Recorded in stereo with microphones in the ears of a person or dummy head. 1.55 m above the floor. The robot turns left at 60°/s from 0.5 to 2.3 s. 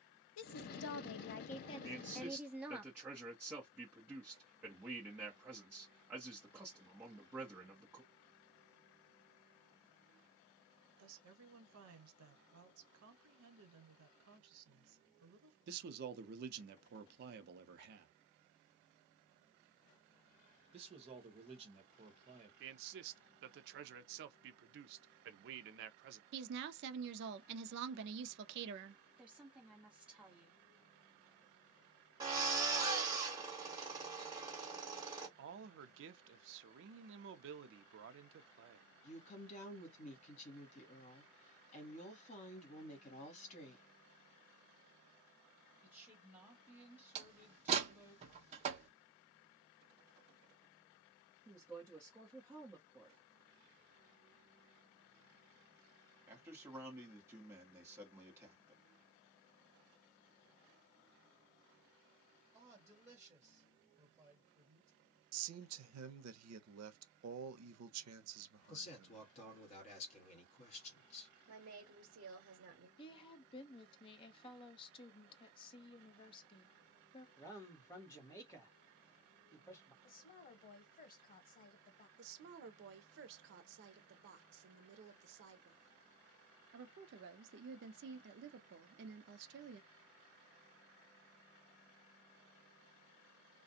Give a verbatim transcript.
This is the doll baby I gave Betsy, and it is not. That the treasure itself be produced and weighed in their presence, as is the custom among the brethren of the co- Thus everyone finds that, whilst comprehended under that consciousness, a little... This was all the religion that poor Pliable ever had. This was all the religion that poor Pliable... They insist that the treasure itself be produced and weighed in their presence. He is now seven years old and has long been a useful caterer. There's something I must tell you. All her gift of serene immobility brought into play. You come down with me, continued the Earl, and you'll find we'll make it all straight. It should not be inserted to the... He was going to escort her home, of course. After surrounding the two men, they suddenly attacked them. Ah, delicious, replied Crevit. It seemed to him that he had left all evil chances behind. Cosette walked on without asking any questions. My maid Lucille has not... He had been with me, a fellow student at C University. But... Rum from Jamaica. He pushed by. The smaller boy first caught sight of the box. The smaller boy first caught sight of the box in the middle of the sidewalk. A report arose that you had been seen at Liverpool in an Australian...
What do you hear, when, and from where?
0.4 s a woman speaking: 105° left, 0.6 m; by 2.8 s 5° right, 0.6 m
1.8 s a man speaking: 15° left (ahead or behind), 1.1 m; by 8.0 s 10° right (ahead or behind), 1.1 m
11.0 s a woman speaking: 80° right, 1.1 m
15.7 s a man speaking: 50° right (ahead or behind), 0.7 m
20.7 s a man speaking: 30° right (ahead or behind), 1.3 m
22.6 s a man speaking: 60° right (ahead or behind), 0.5 m
26.3 s a woman speaking: 55° right (ahead or behind), 0.6 m
29.2 s a woman speaking: 5° right (ahead or behind), 1.4 m
32.2 s a drill: 20° right (ahead or behind), 1.6 m
35.4 s a man speaking: 65° right (ahead or behind), 0.6 m
39.0 s a woman speaking: 40° left (ahead or behind), 1.3 m
45.8 s a woman speaking: 10° right (ahead or behind), 1.7 m
47.1 s a door slam: 35° right (ahead or behind), 1.0 m
51.5 s a woman speaking: 5° right (ahead or behind), 1.1 m
56.3 s a man speaking: 15° right (ahead or behind), 1.3 m
62.5 s a man speaking: 15° right (ahead or behind), 1.7 m
65.3 s a man speaking: 80° right, 0.7 m
68.7 s a man speaking: 40° left (ahead or behind), 1.5 m
71.5 s a woman speaking: 80° right, 1.0 m
73.0 s a woman speaking: 30° left (ahead or behind), 0.6 m
77.4 s a man speaking: 15° left (ahead or behind), 1.2 m
80.0 s a woman speaking: 45° left (ahead or behind), 0.8 m
82.2 s a woman speaking: 60° right (ahead or behind), 0.7 m
86.7 s a woman speaking: 60° right (ahead or behind), 0.7 m